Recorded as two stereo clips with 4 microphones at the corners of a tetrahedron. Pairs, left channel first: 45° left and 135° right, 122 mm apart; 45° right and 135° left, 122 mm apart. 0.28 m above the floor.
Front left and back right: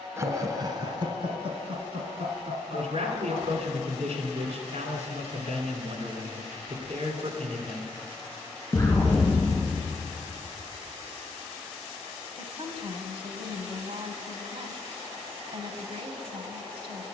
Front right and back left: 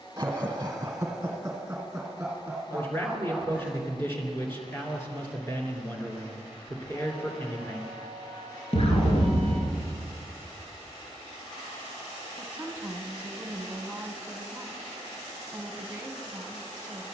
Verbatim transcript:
was rapidly approaching the condition which Alice must have been in Wonderland, prepared for anything. But sometimes they even go on further out, and with the gray sun still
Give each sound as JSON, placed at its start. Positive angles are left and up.
{"t": 0.2, "sound": "laughter", "azimuth_deg": 180, "distance_m": 1.3}
{"t": 2.7, "sound": "a man speaking", "azimuth_deg": -115, "distance_m": 3.0}
{"t": 8.7, "sound": "an explosion", "azimuth_deg": -20, "distance_m": 3.0}
{"t": 12.4, "sound": "a woman speaking", "azimuth_deg": -145, "distance_m": 1.8}